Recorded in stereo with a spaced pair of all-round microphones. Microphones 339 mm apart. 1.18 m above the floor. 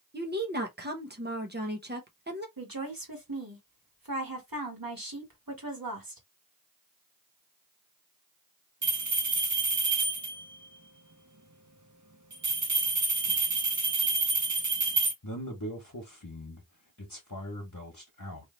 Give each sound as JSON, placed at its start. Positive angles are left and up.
{"t": 0.1, "sound": "a woman speaking", "side_deg": -30, "distance_m": 0.9}
{"t": 2.6, "sound": "a woman speaking", "side_deg": -85, "distance_m": 1.9}
{"t": 8.8, "sound": "a bell", "side_deg": -60, "distance_m": 0.7}
{"t": 15.2, "sound": "a man speaking", "side_deg": 70, "distance_m": 1.2}